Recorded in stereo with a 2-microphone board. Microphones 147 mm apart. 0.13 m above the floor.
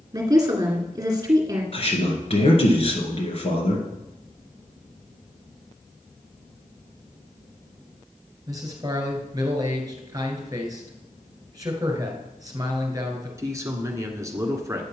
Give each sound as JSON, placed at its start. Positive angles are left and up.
{"t": 0.1, "sound": "a woman speaking", "side_deg": -25, "distance_m": 2.0}
{"t": 1.7, "sound": "a man speaking", "side_deg": 45, "distance_m": 2.5}
{"t": 8.5, "sound": "a man speaking", "side_deg": -25, "distance_m": 2.0}
{"t": 13.4, "sound": "a man speaking", "side_deg": -20, "distance_m": 1.5}